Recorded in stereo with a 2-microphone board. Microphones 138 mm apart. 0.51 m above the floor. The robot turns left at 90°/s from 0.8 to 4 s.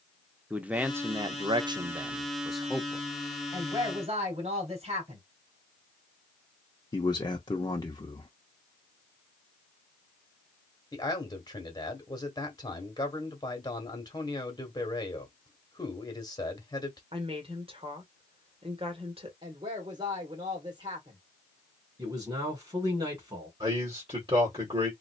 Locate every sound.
0.5 s a man speaking: 20° right, 0.8 m; by 3.0 s 135° left, 0.8 m
3.5 s a woman speaking: 25° right, 2.5 m; by 5.2 s 70° right, 2.5 m
6.9 s a man speaking: 30° left (ahead or behind), 0.7 m
10.9 s a man speaking: 30° left (ahead or behind), 1.6 m
17.1 s a woman speaking: 45° right (ahead or behind), 1.7 m
19.4 s a woman speaking: 40° right (ahead or behind), 1.7 m
22.0 s a man speaking: 30° right (ahead or behind), 1.8 m
23.6 s a man speaking: 40° right (ahead or behind), 1.7 m